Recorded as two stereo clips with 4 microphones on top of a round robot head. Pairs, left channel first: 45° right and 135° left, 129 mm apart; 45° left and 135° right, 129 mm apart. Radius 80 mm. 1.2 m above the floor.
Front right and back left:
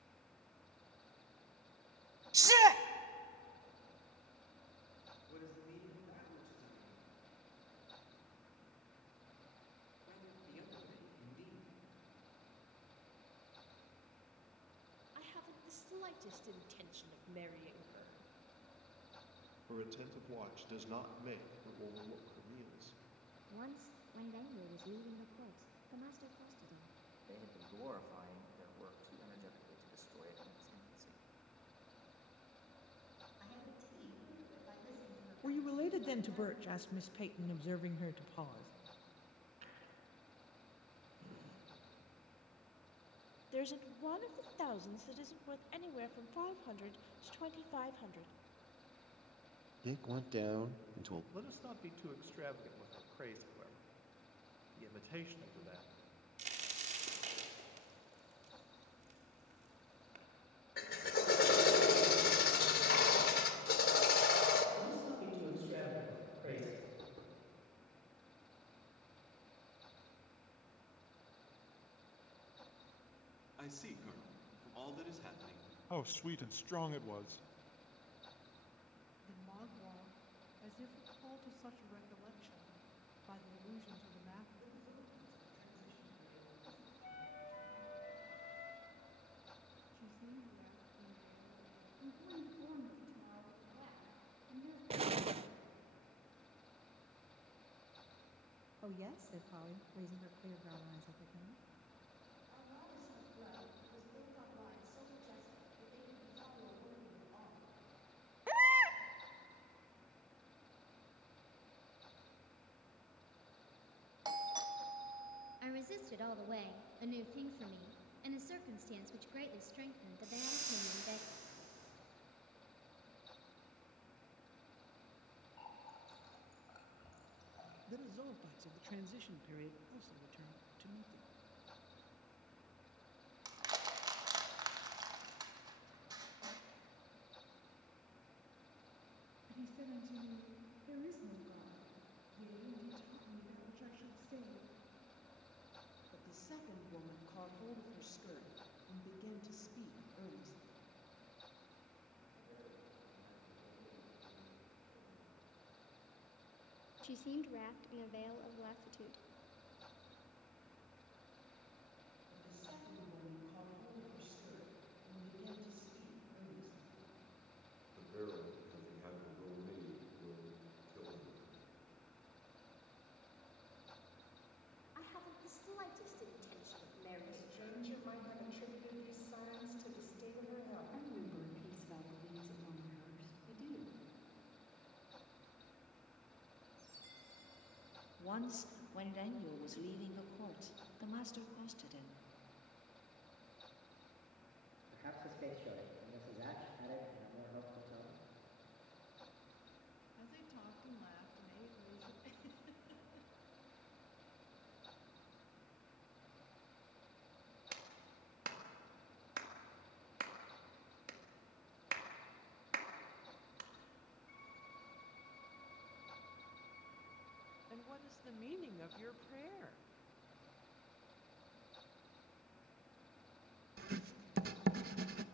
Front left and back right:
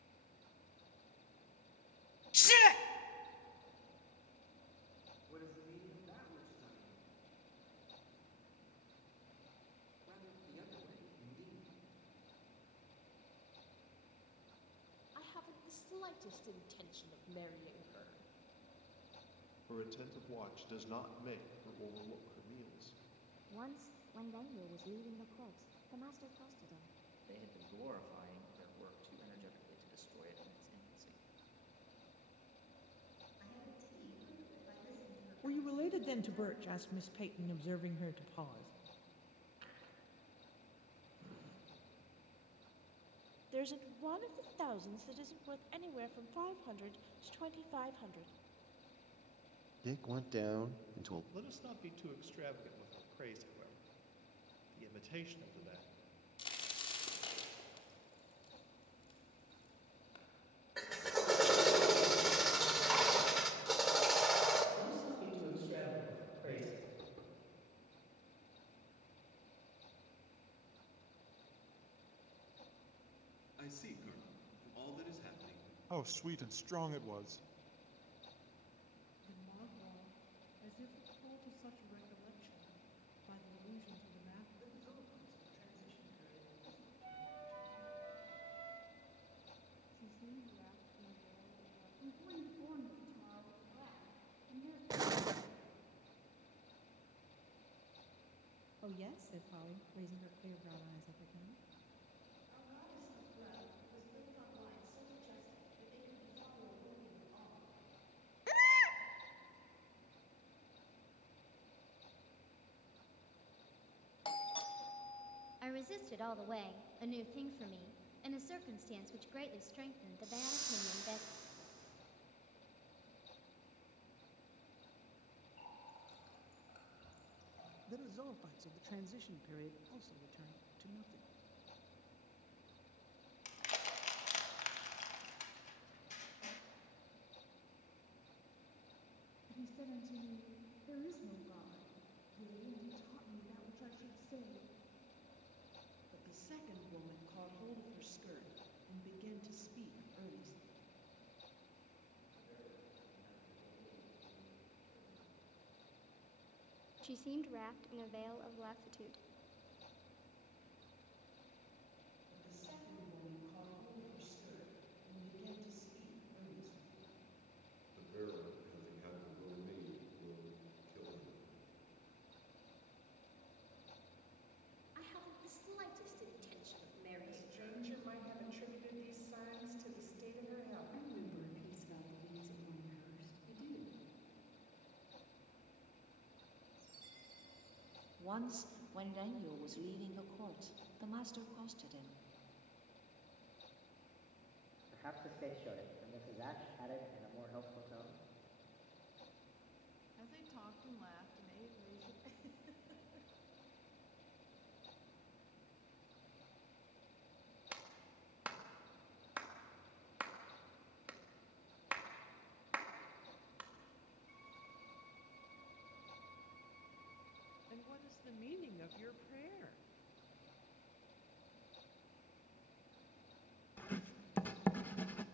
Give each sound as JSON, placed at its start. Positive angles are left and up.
{"t": 2.3, "sound": "a shout", "azimuth_deg": 65, "distance_m": 0.8}
{"t": 5.3, "sound": "a man speaking", "azimuth_deg": -25, "distance_m": 3.0}
{"t": 10.1, "sound": "a man speaking", "azimuth_deg": -70, "distance_m": 3.5}
{"t": 15.2, "sound": "a woman speaking", "azimuth_deg": 105, "distance_m": 1.4}
{"t": 19.7, "sound": "a man speaking", "azimuth_deg": 95, "distance_m": 1.7}
{"t": 23.5, "sound": "a woman speaking", "azimuth_deg": 160, "distance_m": 0.6}
{"t": 27.3, "sound": "a man speaking", "azimuth_deg": -160, "distance_m": 1.6}
{"t": 33.4, "sound": "a woman speaking", "azimuth_deg": 50, "distance_m": 7.5}
{"t": 35.4, "sound": "a woman speaking", "azimuth_deg": 0, "distance_m": 0.7}
{"t": 39.6, "sound": "a drawer", "azimuth_deg": 175, "distance_m": 3.5}
{"t": 43.5, "sound": "a woman speaking", "azimuth_deg": -85, "distance_m": 0.7}
{"t": 49.8, "sound": "a man speaking", "azimuth_deg": 175, "distance_m": 0.6}
{"t": 51.3, "sound": "a man speaking", "azimuth_deg": -155, "distance_m": 1.5}
{"t": 56.4, "sound": "a crack", "azimuth_deg": 100, "distance_m": 3.0}
{"t": 60.8, "sound": "a drill", "azimuth_deg": -45, "distance_m": 2.5}
{"t": 64.8, "sound": "a man speaking", "azimuth_deg": 175, "distance_m": 5.0}
{"t": 66.8, "sound": "knocking", "azimuth_deg": 180, "distance_m": 2.0}
{"t": 73.6, "sound": "a man speaking", "azimuth_deg": 45, "distance_m": 2.5}
{"t": 75.9, "sound": "a man speaking", "azimuth_deg": -100, "distance_m": 0.5}
{"t": 79.2, "sound": "a woman speaking", "azimuth_deg": 45, "distance_m": 2.0}
{"t": 84.6, "sound": "a man speaking", "azimuth_deg": 135, "distance_m": 7.0}
{"t": 87.0, "sound": "a flute", "azimuth_deg": -80, "distance_m": 2.0}
{"t": 89.9, "sound": "a woman speaking", "azimuth_deg": 115, "distance_m": 1.7}
{"t": 92.0, "sound": "a woman speaking", "azimuth_deg": 175, "distance_m": 3.0}
{"t": 94.9, "sound": "an explosion", "azimuth_deg": 170, "distance_m": 0.6}
{"t": 98.8, "sound": "a woman speaking", "azimuth_deg": -160, "distance_m": 0.9}
{"t": 102.5, "sound": "a woman speaking", "azimuth_deg": -165, "distance_m": 9.0}
{"t": 108.5, "sound": "a baby crying", "azimuth_deg": 55, "distance_m": 0.7}
{"t": 114.2, "sound": "a doorbell", "azimuth_deg": 85, "distance_m": 1.4}
{"t": 115.6, "sound": "a woman speaking", "azimuth_deg": 140, "distance_m": 1.1}
{"t": 120.2, "sound": "a whoosh", "azimuth_deg": 165, "distance_m": 5.5}
{"t": 125.6, "sound": "a running tap", "azimuth_deg": 15, "distance_m": 5.0}
{"t": 127.9, "sound": "a man speaking", "azimuth_deg": 165, "distance_m": 0.7}
{"t": 133.4, "sound": "crushing", "azimuth_deg": 75, "distance_m": 1.8}
{"t": 139.5, "sound": "a woman speaking", "azimuth_deg": 110, "distance_m": 2.0}
{"t": 146.1, "sound": "a woman speaking", "azimuth_deg": -110, "distance_m": 1.9}
{"t": 152.3, "sound": "a man speaking", "azimuth_deg": 85, "distance_m": 8.5}
{"t": 157.0, "sound": "a woman speaking", "azimuth_deg": -50, "distance_m": 0.9}
{"t": 162.3, "sound": "a woman speaking", "azimuth_deg": -175, "distance_m": 7.5}
{"t": 168.0, "sound": "a man speaking", "azimuth_deg": -155, "distance_m": 5.0}
{"t": 174.9, "sound": "a woman speaking", "azimuth_deg": -120, "distance_m": 3.5}
{"t": 177.3, "sound": "a woman speaking", "azimuth_deg": -100, "distance_m": 5.0}
{"t": 180.9, "sound": "a woman speaking", "azimuth_deg": 35, "distance_m": 3.5}
{"t": 186.8, "sound": "a chime", "azimuth_deg": -155, "distance_m": 9.0}
{"t": 188.2, "sound": "a woman speaking", "azimuth_deg": -80, "distance_m": 1.7}
{"t": 194.9, "sound": "a man speaking", "azimuth_deg": 145, "distance_m": 2.0}
{"t": 200.2, "sound": "a woman speaking", "azimuth_deg": -50, "distance_m": 2.5}
{"t": 202.2, "sound": "a giggle", "azimuth_deg": -65, "distance_m": 3.0}
{"t": 207.7, "sound": "a clap", "azimuth_deg": 145, "distance_m": 2.0}
{"t": 214.3, "sound": "a violin", "azimuth_deg": -40, "distance_m": 4.0}
{"t": 217.7, "sound": "a woman speaking", "azimuth_deg": 40, "distance_m": 0.7}
{"t": 223.8, "sound": "writing", "azimuth_deg": 125, "distance_m": 0.7}